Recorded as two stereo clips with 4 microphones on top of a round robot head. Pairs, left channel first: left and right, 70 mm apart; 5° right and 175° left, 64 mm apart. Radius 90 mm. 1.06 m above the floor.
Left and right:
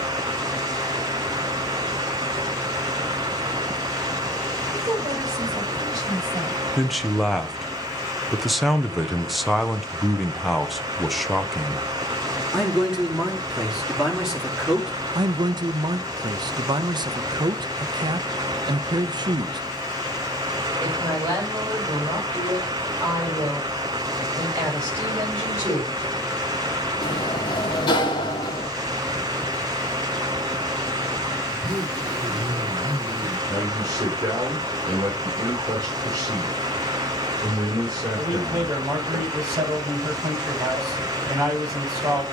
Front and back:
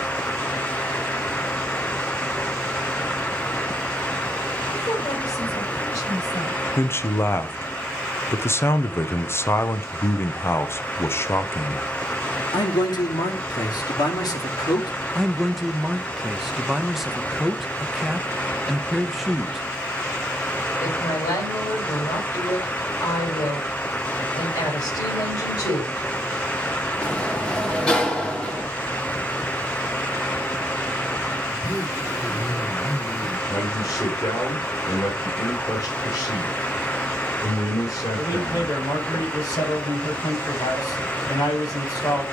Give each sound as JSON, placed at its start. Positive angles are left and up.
{"t": 4.7, "sound": "a woman speaking", "azimuth_deg": -45, "distance_m": 5.0}
{"t": 6.8, "sound": "a man speaking", "azimuth_deg": -5, "distance_m": 0.9}
{"t": 12.5, "sound": "a man speaking", "azimuth_deg": -10, "distance_m": 2.5}
{"t": 15.2, "sound": "a man speaking", "azimuth_deg": -100, "distance_m": 0.6}
{"t": 20.8, "sound": "a woman speaking", "azimuth_deg": -30, "distance_m": 5.5}
{"t": 27.0, "sound": "a sliding door", "azimuth_deg": 75, "distance_m": 1.2}
{"t": 31.5, "sound": "a zipper", "azimuth_deg": -65, "distance_m": 3.5}
{"t": 33.5, "sound": "a man speaking", "azimuth_deg": -50, "distance_m": 3.0}
{"t": 38.2, "sound": "a man speaking", "azimuth_deg": -45, "distance_m": 7.5}